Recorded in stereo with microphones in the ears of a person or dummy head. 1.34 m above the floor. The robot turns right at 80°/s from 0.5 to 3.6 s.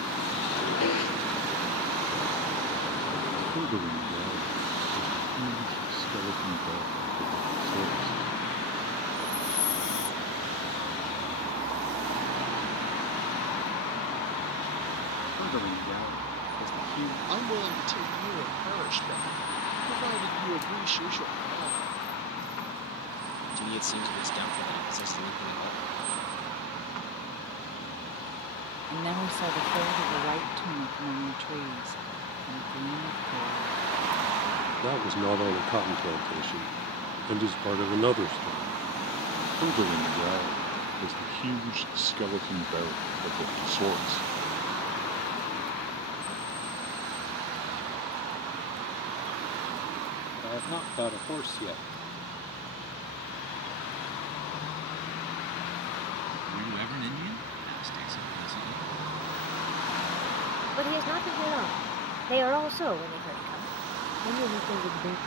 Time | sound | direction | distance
0.6 | dishes clattering | 65° left (ahead or behind) | ?
3.5 | a man speaking | 25° right (ahead or behind) | ?
9.2 | breathing | 65° left (ahead or behind) | ?
15.4 | a man speaking | 85° left | ?
17.3 | a woman speaking | 30° right (ahead or behind) | ?
23.6 | a man speaking | 70° left (ahead or behind) | ?
28.9 | a woman speaking | 30° right (ahead or behind) | ?
34.8 | a man speaking | 25° right (ahead or behind) | ?
39.6 | a man speaking | 35° right (ahead or behind) | ?
50.4 | a man speaking | 20° left (ahead or behind) | ?
56.5 | a man speaking | 60° right (ahead or behind) | ?
60.8 | a woman speaking | 10° right (ahead or behind) | ?
64.2 | a woman speaking | 45° right (ahead or behind) | ?